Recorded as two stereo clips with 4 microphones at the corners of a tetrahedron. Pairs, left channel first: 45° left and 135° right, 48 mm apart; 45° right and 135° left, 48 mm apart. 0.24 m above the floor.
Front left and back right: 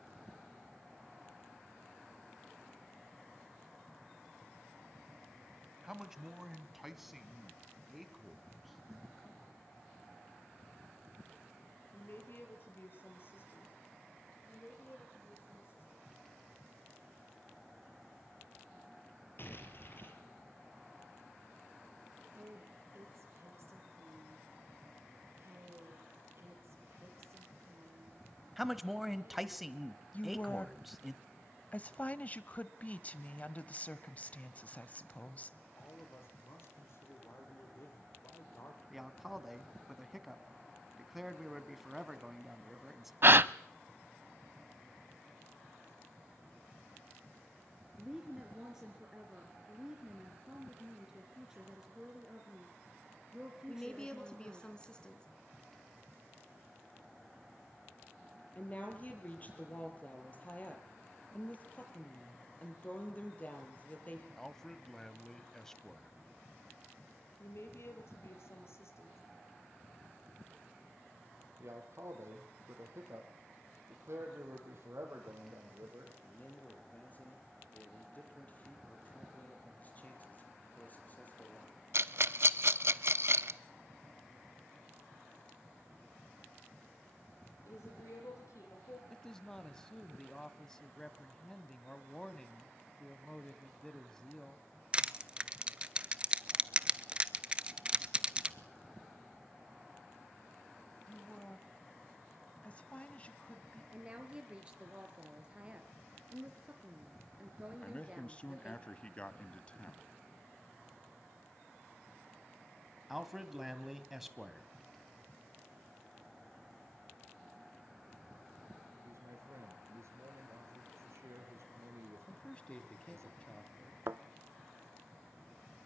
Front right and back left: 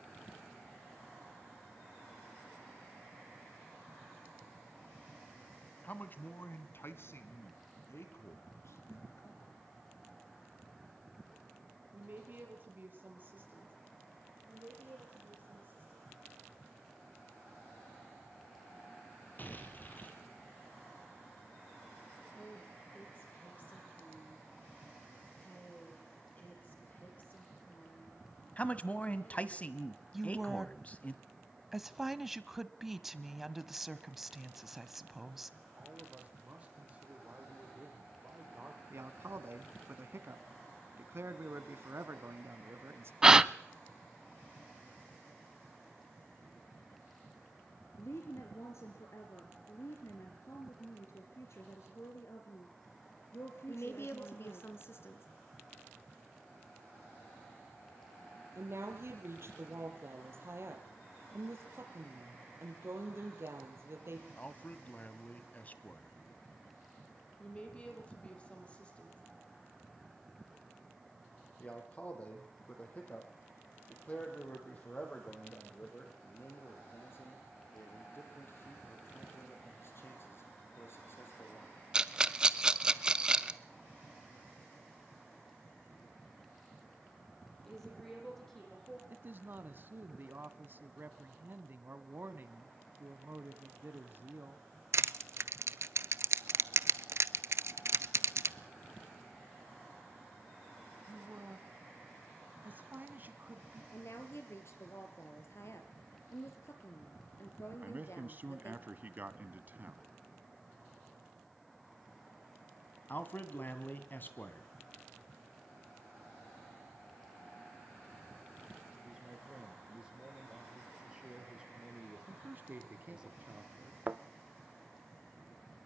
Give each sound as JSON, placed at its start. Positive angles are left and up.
{"t": 5.8, "sound": "a man speaking", "azimuth_deg": -60, "distance_m": 1.5}
{"t": 11.9, "sound": "a woman speaking", "azimuth_deg": 85, "distance_m": 7.0}
{"t": 14.5, "sound": "a woman speaking", "azimuth_deg": 85, "distance_m": 9.0}
{"t": 19.4, "sound": "an explosion", "azimuth_deg": 5, "distance_m": 3.0}
{"t": 22.3, "sound": "a woman speaking", "azimuth_deg": -100, "distance_m": 7.0}
{"t": 28.6, "sound": "a man speaking", "azimuth_deg": -50, "distance_m": 1.2}
{"t": 30.1, "sound": "a woman speaking", "azimuth_deg": 50, "distance_m": 1.1}
{"t": 35.8, "sound": "a man speaking", "azimuth_deg": 75, "distance_m": 5.5}
{"t": 38.9, "sound": "a man speaking", "azimuth_deg": 140, "distance_m": 1.8}
{"t": 43.2, "sound": "a gasp", "azimuth_deg": -155, "distance_m": 0.6}
{"t": 48.0, "sound": "a woman speaking", "azimuth_deg": -55, "distance_m": 3.0}
{"t": 53.7, "sound": "a woman speaking", "azimuth_deg": -25, "distance_m": 3.5}
{"t": 58.5, "sound": "a woman speaking", "azimuth_deg": 105, "distance_m": 5.5}
{"t": 64.4, "sound": "a man speaking", "azimuth_deg": -30, "distance_m": 1.3}
{"t": 67.4, "sound": "a woman speaking", "azimuth_deg": 20, "distance_m": 5.5}
{"t": 71.6, "sound": "a man speaking", "azimuth_deg": -105, "distance_m": 7.0}
{"t": 76.2, "sound": "a man speaking", "azimuth_deg": -10, "distance_m": 5.5}
{"t": 81.9, "sound": "a rattle", "azimuth_deg": -155, "distance_m": 0.7}
{"t": 87.7, "sound": "a woman speaking", "azimuth_deg": 35, "distance_m": 10.0}
{"t": 89.1, "sound": "a man speaking", "azimuth_deg": 120, "distance_m": 1.5}
{"t": 94.9, "sound": "crushing", "azimuth_deg": 155, "distance_m": 0.7}
{"t": 101.1, "sound": "a woman speaking", "azimuth_deg": 100, "distance_m": 1.9}
{"t": 103.9, "sound": "a woman speaking", "azimuth_deg": -70, "distance_m": 4.0}
{"t": 107.8, "sound": "a man speaking", "azimuth_deg": 100, "distance_m": 1.3}
{"t": 113.1, "sound": "a man speaking", "azimuth_deg": -55, "distance_m": 2.0}
{"t": 119.0, "sound": "a man speaking", "azimuth_deg": -155, "distance_m": 4.0}
{"t": 122.3, "sound": "a man speaking", "azimuth_deg": 100, "distance_m": 1.5}
{"t": 124.1, "sound": "a thud", "azimuth_deg": -165, "distance_m": 0.6}